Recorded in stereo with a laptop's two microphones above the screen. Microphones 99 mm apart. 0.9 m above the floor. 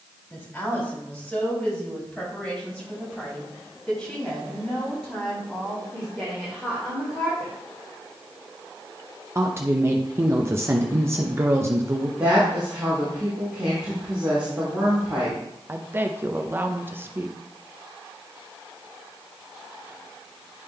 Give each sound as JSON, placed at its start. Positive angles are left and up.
{"t": 0.3, "sound": "a woman speaking", "side_deg": 20, "distance_m": 3.0}
{"t": 5.9, "sound": "a woman speaking", "side_deg": 5, "distance_m": 2.5}
{"t": 9.3, "sound": "a woman speaking", "side_deg": -25, "distance_m": 0.6}
{"t": 12.2, "sound": "a woman speaking", "side_deg": -10, "distance_m": 3.0}
{"t": 15.7, "sound": "a woman speaking", "side_deg": -20, "distance_m": 0.6}